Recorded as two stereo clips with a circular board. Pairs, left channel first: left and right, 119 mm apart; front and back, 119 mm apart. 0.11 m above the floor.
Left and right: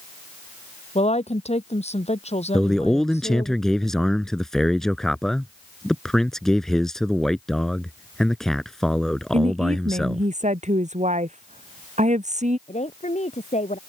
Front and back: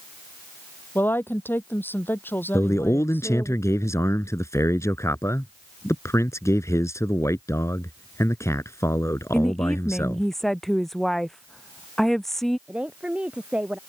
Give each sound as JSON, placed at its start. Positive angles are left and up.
{"t": 0.9, "sound": "a woman speaking", "azimuth_deg": 70}
{"t": 2.5, "sound": "a man speaking", "azimuth_deg": 10}
{"t": 9.3, "sound": "a woman speaking", "azimuth_deg": -90}
{"t": 12.7, "sound": "a woman speaking", "azimuth_deg": 100}